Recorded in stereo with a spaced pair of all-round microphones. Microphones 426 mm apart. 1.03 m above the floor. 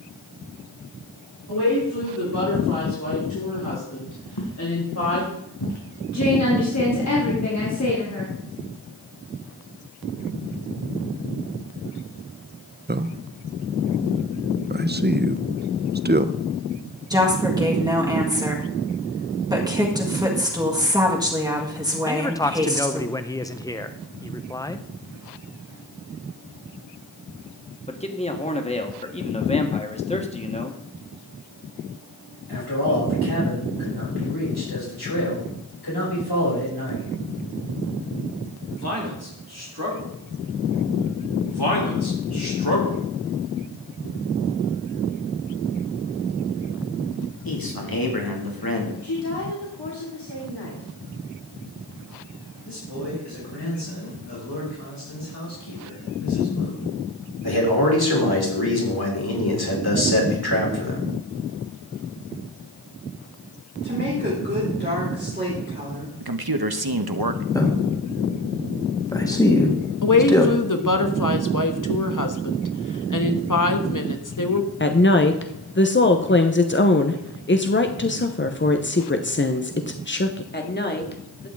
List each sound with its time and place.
1.5 s a woman speaking: 60° left (ahead or behind), 6.5 m; by 5.2 s 30° left (ahead or behind), 2 m
4.2 s footsteps: 65° left (ahead or behind), 3 m; by 5.8 s 70° left (ahead or behind), 3 m
6.1 s a woman speaking: 40° left (ahead or behind), 3 m
12.9 s a man speaking: 25° right (ahead or behind), 0.5 m
17.1 s a woman speaking: 10° right (ahead or behind), 1.7 m
22.1 s a man speaking: 10° left (ahead or behind), 0.5 m
27.9 s a man speaking: 15° left (ahead or behind), 1.4 m
32.5 s a man speaking: 70° left (ahead or behind), 6.5 m
38.7 s a man speaking: 40° right (ahead or behind), 3.5 m
41.5 s a man speaking: 70° left (ahead or behind), 3 m
47.5 s a man speaking: 60° left (ahead or behind), 2 m
49.0 s a woman speaking: 75° left (ahead or behind), 2.5 m
52.6 s a man speaking: 80° left, 4.5 m
57.4 s a man speaking: 65° left (ahead or behind), 3 m
63.8 s a woman speaking: 25° right (ahead or behind), 5 m
66.2 s a man speaking: 65° right (ahead or behind), 0.9 m
67.5 s a man speaking: 10° left (ahead or behind), 1.5 m
70.0 s a woman speaking: 50° left (ahead or behind), 1.2 m
74.8 s a woman speaking: 30° left (ahead or behind), 0.7 m
80.5 s a woman speaking: 25° left (ahead or behind), 1.7 m